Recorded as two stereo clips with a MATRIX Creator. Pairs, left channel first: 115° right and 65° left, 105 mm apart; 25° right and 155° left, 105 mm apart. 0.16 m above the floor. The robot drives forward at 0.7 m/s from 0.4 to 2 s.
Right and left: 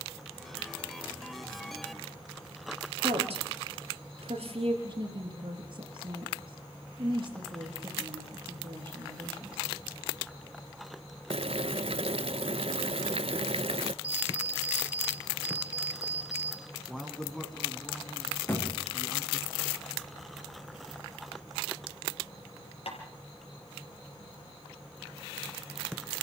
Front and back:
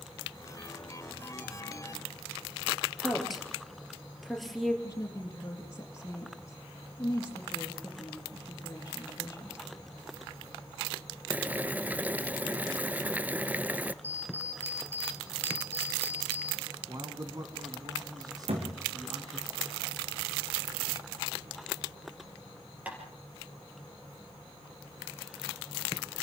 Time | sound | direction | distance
3.0 | a woman speaking | 65° left | 3.5 m
4.8 | a woman speaking | 40° left | 3 m
11.3 | boiling | 85° left | 0.6 m
14.0 | an alarm clock | 85° left | 1.3 m
16.9 | a man speaking | 160° left | 2.0 m
18.5 | a thud | 175° left | 5 m
22.9 | tapping | 130° right | 4 m